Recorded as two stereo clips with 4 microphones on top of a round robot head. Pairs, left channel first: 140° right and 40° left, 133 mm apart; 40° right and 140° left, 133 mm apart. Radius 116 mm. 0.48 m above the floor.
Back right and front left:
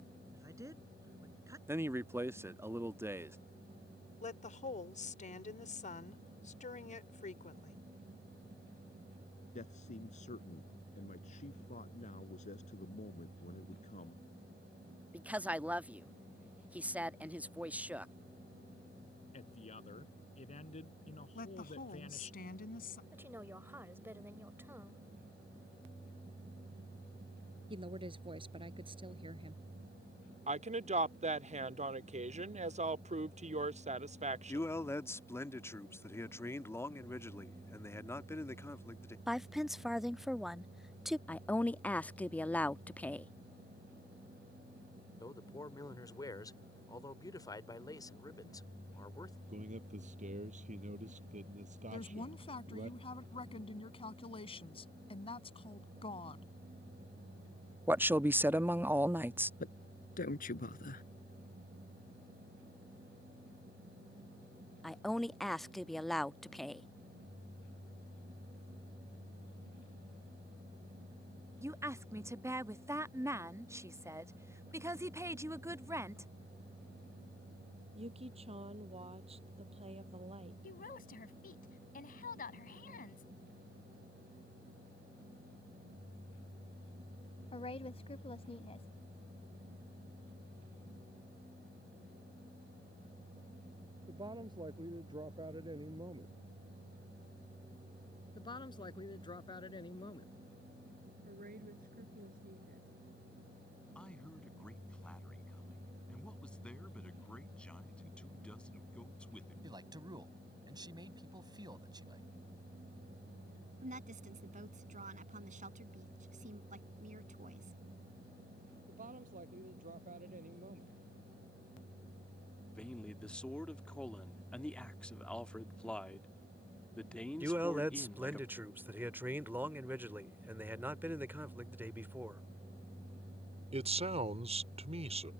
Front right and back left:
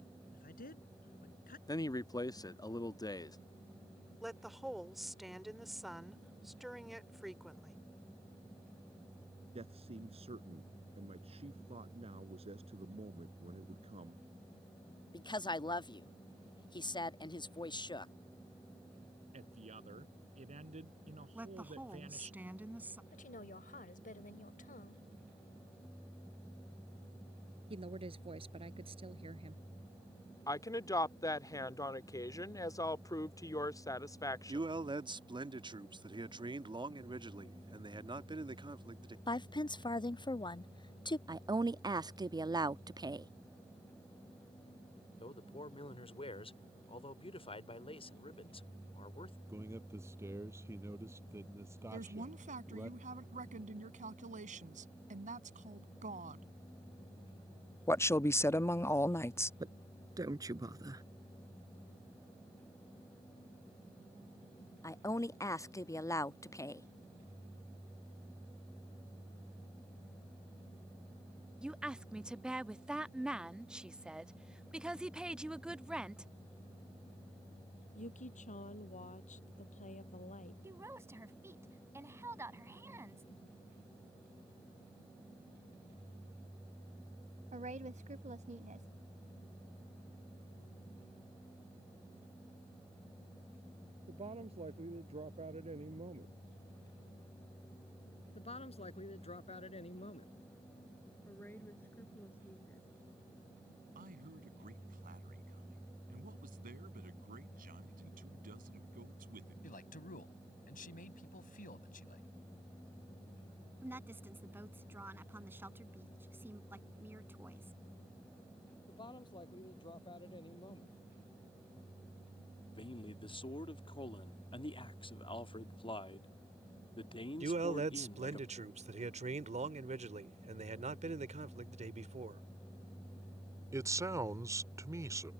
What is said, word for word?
I did. Cut. Then he replaced it, a little dazed. Let the whole stand in the sun, stirring it frequently. Death seemed certain, and my chief thought now was as to the moment when it would come. Because I love you, he said, and his voice shook. At the other, it ended in a Let hole the that hole vanished. Stand in the sun. But you know your heart is better than your tongue. He lowered his voice, but I could still hear him. I can adopt that hand on occasion, as I'll prove to your satisfaction. Buell led splendid troops that he had trained long and rigidly, and they had not been in the conflict today. Five pence farthing for one. Two. I only ask to be allowed to pay. Though the poor milliner's wares, although beautified by lace and ribbons, are worth. Going up the stairs, he noticed that Nastasia... There's one factor left... you haven't reckoned in your calculations, and that's called God. What shall be said among all knights? But don't you bother. I only ask to be allowed to pay. You ask me to bear with that man, she said, because he paid you a good rent. Yuki-chan watched the play of the light. She rose to her feet and held out her hands. Arrayed with scrupulous neatness. The bottom's likely to drop out at any moment. The bottom's likely to drop out at any moment. Arrayed with scrupulous neatness. I heard a great flattery coming, and what was there but a great giant and two dozen goats with him? He liked to rule, and she made people feel that she liked them. From that distance, the boats drawn upon the sheltered beach seemed like mere toys. The bottom's likely to drop out at any moment. Vainly the sword of Colin and the axe of Alfred plied. The Danes Buell led splendid like a... troops that he had trained long and rigidly, and they had not been in the conflict the day before. It sounds to me so.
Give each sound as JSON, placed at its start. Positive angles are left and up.
{"t": 0.3, "sound": "a woman speaking", "azimuth_deg": -30}
{"t": 1.7, "sound": "a man speaking", "azimuth_deg": -15}
{"t": 4.2, "sound": "a woman speaking", "azimuth_deg": -130}
{"t": 9.6, "sound": "a man speaking", "azimuth_deg": -175}
{"t": 15.1, "sound": "a woman speaking", "azimuth_deg": -30}
{"t": 19.3, "sound": "a man speaking", "azimuth_deg": 180}
{"t": 21.4, "sound": "a woman speaking", "azimuth_deg": -140}
{"t": 23.1, "sound": "a woman speaking", "azimuth_deg": -35}
{"t": 27.7, "sound": "a woman speaking", "azimuth_deg": 90}
{"t": 30.5, "sound": "a woman speaking", "azimuth_deg": 25}
{"t": 34.5, "sound": "a man speaking", "azimuth_deg": 160}
{"t": 39.3, "sound": "a woman speaking", "azimuth_deg": -45}
{"t": 41.3, "sound": "a woman speaking", "azimuth_deg": 150}
{"t": 45.2, "sound": "a man speaking", "azimuth_deg": -80}
{"t": 49.5, "sound": "a man speaking", "azimuth_deg": 70}
{"t": 51.9, "sound": "a woman speaking", "azimuth_deg": 170}
{"t": 57.9, "sound": "a woman speaking", "azimuth_deg": -5}
{"t": 59.6, "sound": "a man speaking", "azimuth_deg": -155}
{"t": 64.8, "sound": "a woman speaking", "azimuth_deg": -55}
{"t": 71.6, "sound": "a woman speaking", "azimuth_deg": 65}
{"t": 78.0, "sound": "a woman speaking", "azimuth_deg": -5}
{"t": 80.6, "sound": "a woman speaking", "azimuth_deg": -145}
{"t": 87.5, "sound": "a woman speaking", "azimuth_deg": 175}
{"t": 94.1, "sound": "a woman speaking", "azimuth_deg": 95}
{"t": 98.3, "sound": "a woman speaking", "azimuth_deg": -85}
{"t": 101.2, "sound": "a woman speaking", "azimuth_deg": 35}
{"t": 104.0, "sound": "a man speaking", "azimuth_deg": 135}
{"t": 109.6, "sound": "a man speaking", "azimuth_deg": -20}
{"t": 113.8, "sound": "a woman speaking", "azimuth_deg": 65}
{"t": 118.9, "sound": "a woman speaking", "azimuth_deg": 20}
{"t": 122.8, "sound": "a man speaking", "azimuth_deg": -60}
{"t": 127.4, "sound": "a man speaking", "azimuth_deg": 115}
{"t": 133.7, "sound": "a man speaking", "azimuth_deg": 75}